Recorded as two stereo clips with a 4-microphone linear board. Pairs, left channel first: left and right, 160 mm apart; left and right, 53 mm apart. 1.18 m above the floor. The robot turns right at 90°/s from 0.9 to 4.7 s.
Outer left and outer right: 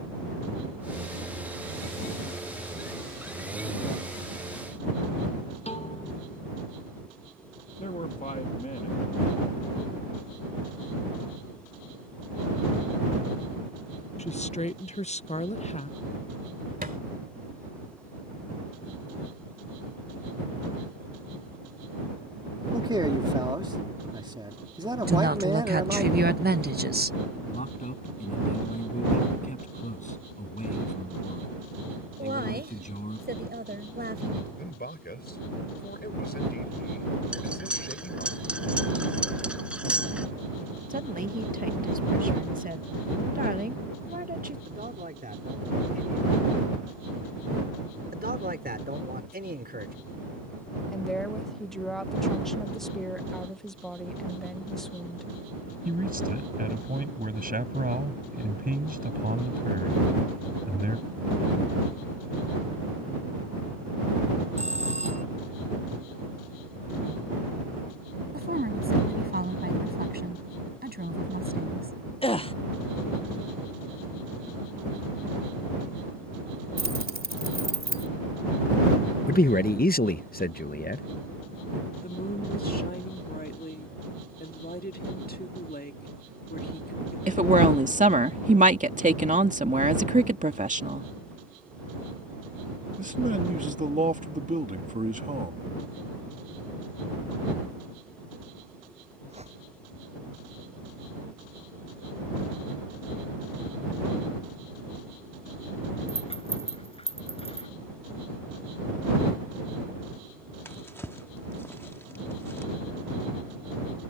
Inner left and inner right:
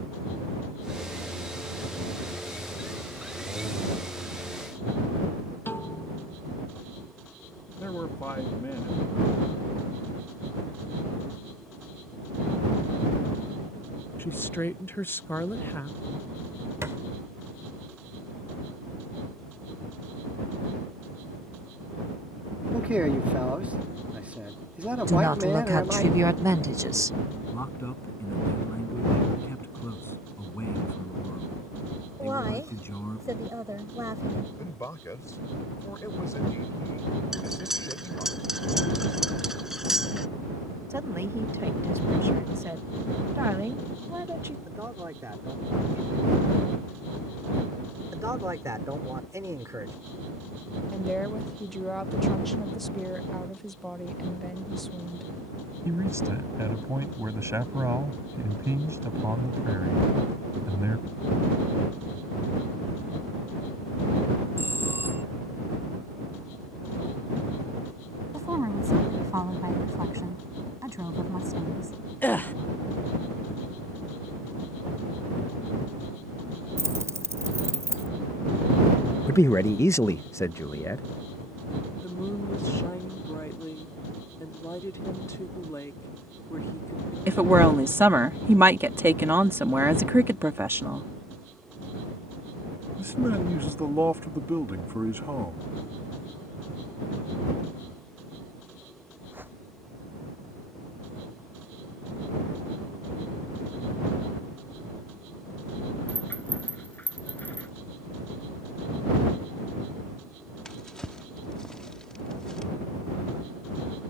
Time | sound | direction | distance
5.7 | a piano | 40° left (ahead or behind) | ?
7.8 | a man speaking | 50° left (ahead or behind) | ?
14.2 | a woman speaking | 45° left (ahead or behind) | ?
16.8 | a thud | 60° right (ahead or behind) | ?
22.7 | a man speaking | 30° right (ahead or behind) | ?
25.1 | a woman speaking | 80° right | ?
27.5 | a man speaking | 50° left (ahead or behind) | ?
32.2 | a woman speaking | 80° right | ?
34.6 | a man speaking | 80° left | ?
37.3 | cutlery clinking | 5° right (ahead or behind) | ?
40.9 | a woman speaking | 60° right (ahead or behind) | ?
44.7 | a man speaking | 60° right (ahead or behind) | ?
48.1 | a man speaking | 75° right (ahead or behind) | ?
50.9 | a woman speaking | centre (ahead or behind) | ?
55.9 | a man speaking | 60° right (ahead or behind) | ?
64.6 | a bell | 45° right (ahead or behind) | ?
68.3 | a woman speaking | 75° right (ahead or behind) | ?
72.2 | a gasp | 35° left (ahead or behind) | ?
76.8 | keys jangling | 65° right (ahead or behind) | ?
79.3 | a man speaking | 70° left (ahead or behind) | ?
82.0 | a woman speaking | 70° left (ahead or behind) | ?
87.3 | a woman speaking | 50° right (ahead or behind) | ?
93.0 | a man speaking | 50° right (ahead or behind) | ?
99.3 | a whoosh | 40° right (ahead or behind) | ?
106.1 | a rattle | 35° left (ahead or behind) | ?
110.7 | a drawer | 15° left (ahead or behind) | ?